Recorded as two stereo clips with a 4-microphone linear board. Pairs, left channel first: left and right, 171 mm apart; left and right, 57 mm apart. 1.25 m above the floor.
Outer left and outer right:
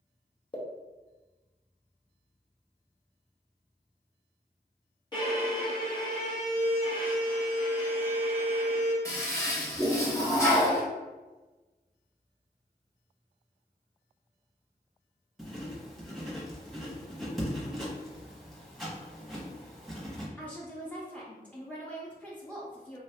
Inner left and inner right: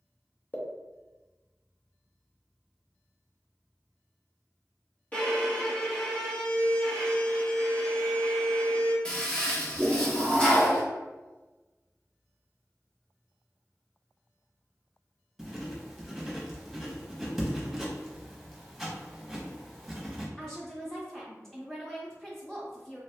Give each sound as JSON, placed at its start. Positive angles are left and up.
{"t": 0.5, "sound": "a pop", "side_deg": 30, "distance_m": 0.6}
{"t": 5.1, "sound": "a violin", "side_deg": 25, "distance_m": 1.1}
{"t": 9.1, "sound": "a toilet flushing", "side_deg": 15, "distance_m": 0.8}
{"t": 15.4, "sound": "writing", "side_deg": 0, "distance_m": 0.9}
{"t": 20.4, "sound": "a woman speaking", "side_deg": 10, "distance_m": 0.5}